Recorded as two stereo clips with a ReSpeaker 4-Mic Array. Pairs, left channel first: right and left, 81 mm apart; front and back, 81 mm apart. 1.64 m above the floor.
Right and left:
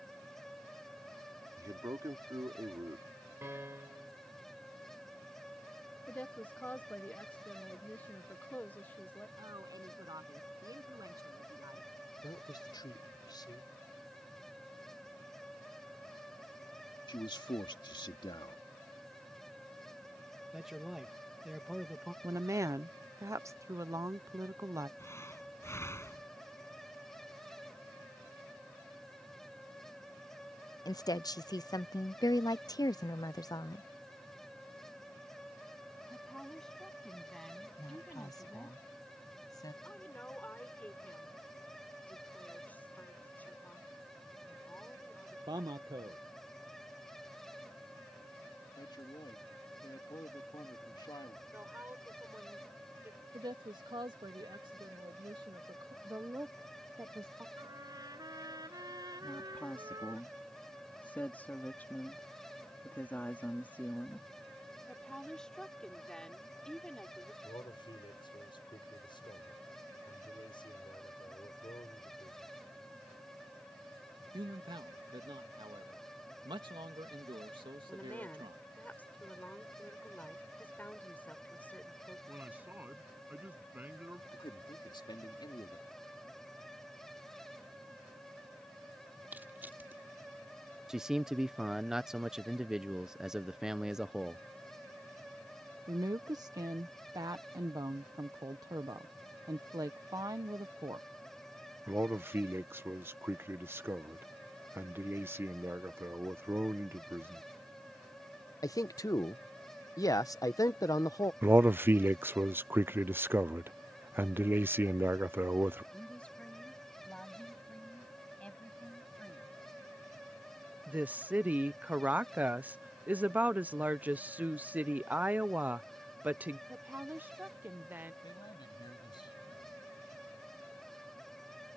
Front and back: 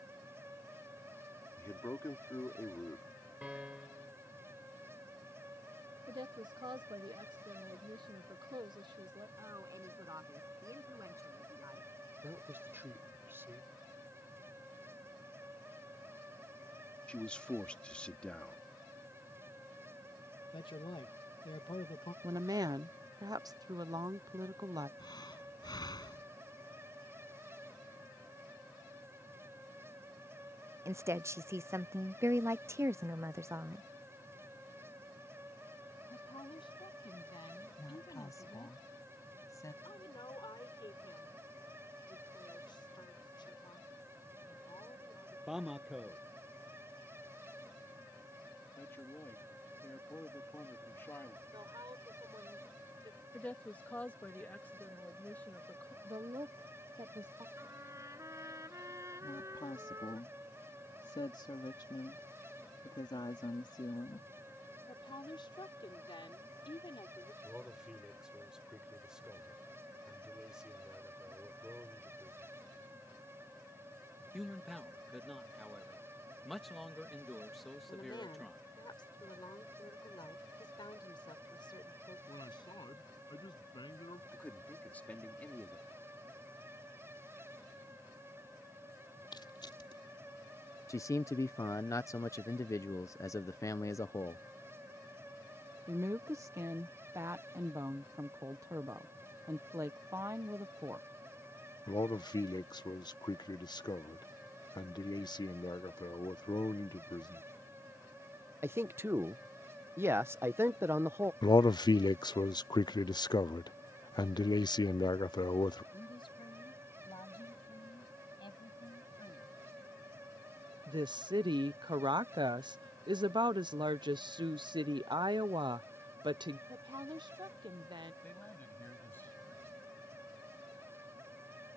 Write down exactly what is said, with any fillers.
He had broken through a roof. The death was caused by the accidental ignition of her clothes as she was let out. Oh, and it was obvious. The influential would be like... That was the truth, see? She was forced to sit down. That's your life. They are part of the... When a man, perhaps through a long political life... Instead, she sees something very like tears in her mother's eye. The power's second, then. Not Even possible. Sec oh, you know, I hate him, declared Spike Chipmunk. And all the other... Bamako. That's your life. They are part of the coma from Shiloh. So how can someone... The death was caused by the accidental ignition of the... The look that was... Not possible, said Sir Richmond, with his eyes on the ceiling. The power struck him then, even as the... Lord of Phoenix rose quickly to sky, and Delacy and Annabelle were blown into prison. Human power could not, however, much longer endure so severe a trial. Perhaps through a long political life, has bound himself to a certain program. When I saw it, I just banged it up. I couldn't think of spending any of it. She seemed to be fond not so much of individuals as of the family as a whole. Remove the skin, fat, and bone from cold turbot, and flake fine with a fork. Lord of Felix was quickly discovered, and Delacy and Agatha were thrown into prison. I think, too, yes, I think that on the whole... Lord of Felix was quickly discovered, and Delacy and Agatha were thrown... It is free, love him free, everything free. This city, Caracas, is about as large as Sioux City, Iowa, but to... The power struck him then. They landed here this spring.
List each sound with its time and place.
1.6 s a man speaking: 55° left
3.4 s a piano: 120° left
6.1 s a woman speaking: 160° right
9.4 s a woman speaking: 130° left
12.2 s a man speaking: 120° right
17.1 s a man speaking: 75° right
20.5 s a man speaking: 5° left
22.2 s a woman speaking: 140° left
25.0 s breathing: 30° right
30.9 s a woman speaking: 125° right
36.1 s a woman speaking: 5° right
37.8 s a woman speaking: 50° right
39.8 s a woman speaking: 20° right
45.5 s a man speaking: 95° left
48.8 s a man speaking: 60° right
51.5 s a woman speaking: 155° left
53.3 s a woman speaking: 70° left
56.0 s a woman speaking: 150° left
57.6 s a trumpet: 130° left
59.2 s a woman speaking: 20° right
64.9 s a woman speaking: 10° right
67.4 s a man speaking: 100° right
74.3 s a man speaking: 90° left
77.9 s a woman speaking: 20° right
82.3 s a man speaking: 20° left
84.3 s a man speaking: 70° right
89.3 s crushing: 25° left
90.9 s a man speaking: 10° left
95.9 s a woman speaking: 130° left
101.9 s a man speaking: 30° left
108.6 s a man speaking: 125° right
111.4 s a man speaking: 25° left
115.9 s a woman speaking: 15° right
120.9 s a woman speaking: 160° left
126.7 s a woman speaking: 155° left
128.2 s a man speaking: 65° right